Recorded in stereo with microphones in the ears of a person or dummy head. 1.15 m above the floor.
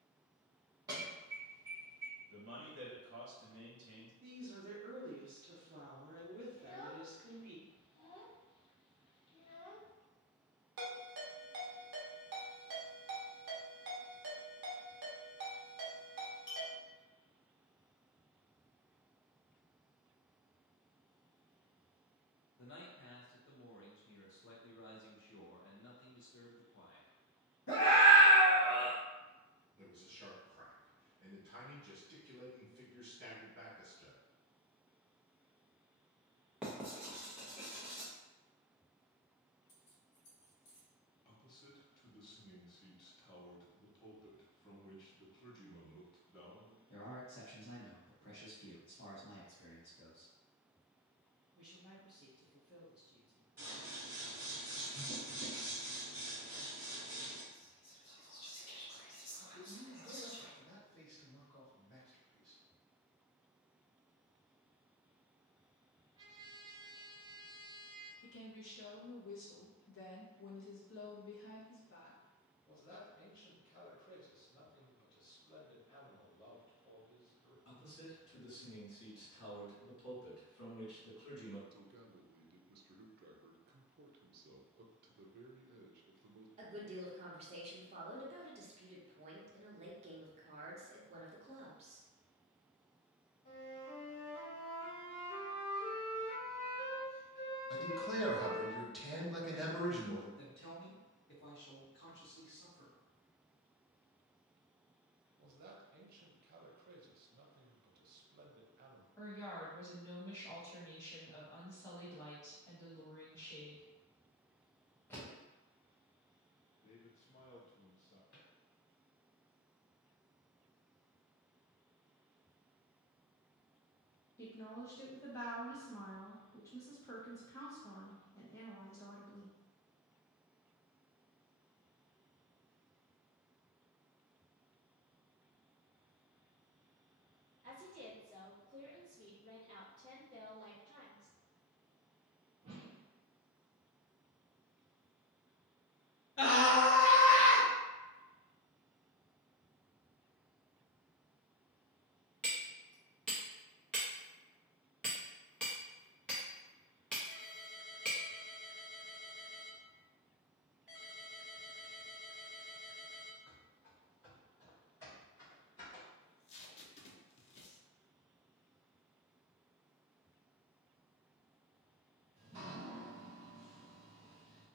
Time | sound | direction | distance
0.9 | an alarm | 20° right (ahead or behind) | 0.9 m
2.3 | a man speaking | 75° right (ahead or behind) | 1.1 m
4.2 | a woman speaking | 40° right (ahead or behind) | 0.8 m
6.6 | a child speaking | 25° left (ahead or behind) | 0.7 m
10.8 | a ringtone | 60° right (ahead or behind) | 0.8 m
16.5 | a clink | 80° left | 1.1 m
22.6 | a man speaking | 55° left (ahead or behind) | 0.7 m
27.7 | a scream | 55° left (ahead or behind) | 1.4 m
29.8 | a man speaking | 45° right (ahead or behind) | 1.2 m
36.6 | writing | 5° right (ahead or behind) | 0.7 m
39.7 | keys jangling | 80° left | 1.1 m
41.2 | a man speaking | 25° left (ahead or behind) | 1.0 m
46.9 | a man speaking | 50° left (ahead or behind) | 1.3 m
51.5 | a man speaking | 5° right (ahead or behind) | 1.6 m
53.6 | scissors | 15° right (ahead or behind) | 1.5 m
57.5 | whispering | 85° left | 1.5 m
59.5 | a man speaking | 5° left (ahead or behind) | 1.4 m
66.2 | a trumpet | 20° right (ahead or behind) | 0.6 m
68.2 | a woman speaking | 60° left (ahead or behind) | 0.8 m
72.7 | a man speaking | 25° left (ahead or behind) | 1.0 m
77.7 | a man speaking | 70° left (ahead or behind) | 1.7 m
81.7 | a man speaking | 55° right (ahead or behind) | 0.5 m
86.6 | a woman speaking | 30° right (ahead or behind) | 0.7 m
93.5 | a flute | 35° left (ahead or behind) | 1.2 m
97.7 | a man speaking | centre (ahead or behind) | 0.9 m
100.4 | a man speaking | 55° left (ahead or behind) | 1.1 m
105.4 | a man speaking | 50° right (ahead or behind) | 0.6 m
109.2 | a woman speaking | 15° left (ahead or behind) | 1.3 m
115.1 | a door slam | 15° left (ahead or behind) | 0.6 m
116.8 | a man speaking | 35° left (ahead or behind) | 0.6 m
118.3 | a drawer | 60° left (ahead or behind) | 1.6 m
124.4 | a woman speaking | 15° left (ahead or behind) | 0.8 m
137.6 | a woman speaking | 25° right (ahead or behind) | 1.1 m
142.6 | a whoosh | 35° right (ahead or behind) | 0.7 m
146.4 | a scream | 60° left (ahead or behind) | 1.2 m
152.4 | hammering | 5° left (ahead or behind) | 0.8 m
157.3 | a ringtone | 5° right (ahead or behind) | 1.6 m
163.5 | running footsteps | 10° right (ahead or behind) | 1.8 m
166.2 | tape being pulled | 35° left (ahead or behind) | 0.6 m
172.3 | dripping | 30° right (ahead or behind) | 1.1 m